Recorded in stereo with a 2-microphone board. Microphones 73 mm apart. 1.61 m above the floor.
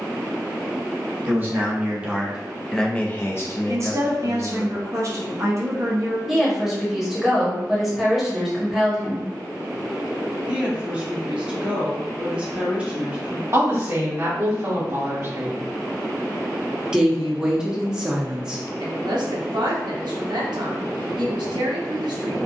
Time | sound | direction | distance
1.3 | a man speaking | 30° right (ahead or behind) | 1.1 m
3.7 | a woman speaking | 45° right (ahead or behind) | 0.7 m
6.3 | a woman speaking | 5° right (ahead or behind) | 1.0 m
10.5 | a woman speaking | 15° right (ahead or behind) | 0.9 m
13.5 | a woman speaking | 40° right (ahead or behind) | 1.2 m
16.9 | a woman speaking | 10° right (ahead or behind) | 0.7 m
18.8 | a woman speaking | 75° right (ahead or behind) | 0.8 m